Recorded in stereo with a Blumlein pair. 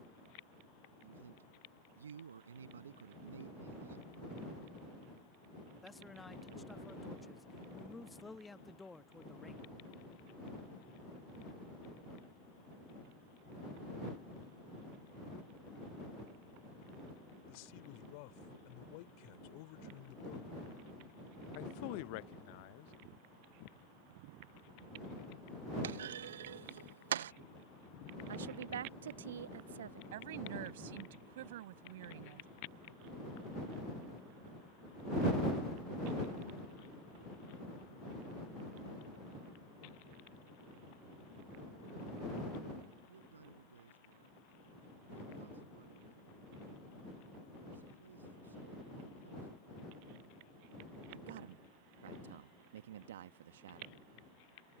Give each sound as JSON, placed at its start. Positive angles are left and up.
{"t": 1.0, "sound": "a man speaking", "azimuth_deg": -65}
{"t": 5.8, "sound": "a man speaking", "azimuth_deg": 5}
{"t": 17.5, "sound": "a man speaking", "azimuth_deg": 45}
{"t": 21.5, "sound": "a man speaking", "azimuth_deg": 45}
{"t": 25.8, "sound": "a clunk", "azimuth_deg": -60}
{"t": 28.3, "sound": "a woman speaking", "azimuth_deg": -60}
{"t": 30.1, "sound": "a woman speaking", "azimuth_deg": -55}
{"t": 43.1, "sound": "a man speaking", "azimuth_deg": -70}
{"t": 51.1, "sound": "a man speaking", "azimuth_deg": -60}